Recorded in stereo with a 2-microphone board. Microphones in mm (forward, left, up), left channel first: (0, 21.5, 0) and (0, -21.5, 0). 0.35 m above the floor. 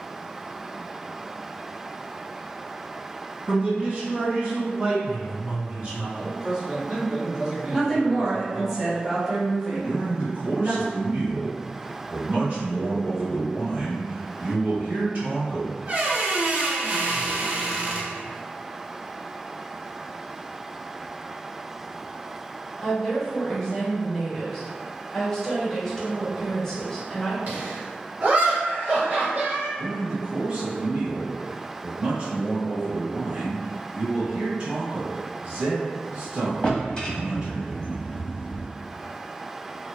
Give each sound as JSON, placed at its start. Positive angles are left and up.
{"t": 3.5, "sound": "a man speaking", "side_deg": -40, "distance_m": 1.9}
{"t": 6.2, "sound": "a man speaking", "side_deg": -15, "distance_m": 1.4}
{"t": 7.7, "sound": "a woman speaking", "side_deg": -5, "distance_m": 1.2}
{"t": 9.8, "sound": "a man speaking", "side_deg": -45, "distance_m": 1.7}
{"t": 15.9, "sound": "a squeak", "side_deg": -45, "distance_m": 0.6}
{"t": 22.8, "sound": "a woman speaking", "side_deg": 20, "distance_m": 0.9}
{"t": 27.5, "sound": "laughter", "side_deg": -45, "distance_m": 1.6}
{"t": 29.8, "sound": "a man speaking", "side_deg": -25, "distance_m": 0.9}
{"t": 36.6, "sound": "a drawer", "side_deg": 20, "distance_m": 1.2}